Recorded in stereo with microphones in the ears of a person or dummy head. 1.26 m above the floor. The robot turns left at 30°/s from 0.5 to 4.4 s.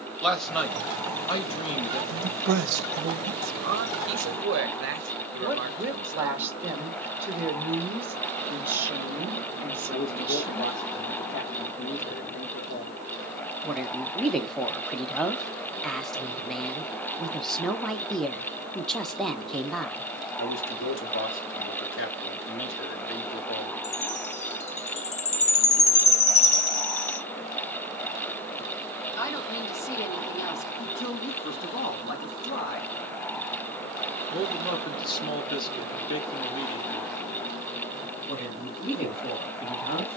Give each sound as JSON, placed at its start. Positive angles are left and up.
{"t": 0.2, "sound": "a man speaking", "azimuth_deg": 180, "distance_m": 0.7}
{"t": 2.1, "sound": "a man speaking", "azimuth_deg": -80, "distance_m": 0.7}
{"t": 3.4, "sound": "a man speaking", "side_deg": -45, "distance_m": 0.6}
{"t": 5.4, "sound": "a woman speaking", "side_deg": -10, "distance_m": 1.2}
{"t": 9.9, "sound": "a man speaking", "side_deg": 75, "distance_m": 1.1}
{"t": 13.6, "sound": "a woman speaking", "side_deg": 0, "distance_m": 0.6}
{"t": 20.4, "sound": "a man speaking", "side_deg": 65, "distance_m": 1.2}
{"t": 23.8, "sound": "a chime", "side_deg": 35, "distance_m": 1.3}
{"t": 29.1, "sound": "a woman speaking", "side_deg": 15, "distance_m": 0.8}
{"t": 30.8, "sound": "a man speaking", "side_deg": 65, "distance_m": 1.4}
{"t": 34.3, "sound": "a man speaking", "side_deg": 20, "distance_m": 1.1}
{"t": 38.2, "sound": "a woman speaking", "side_deg": 30, "distance_m": 2.5}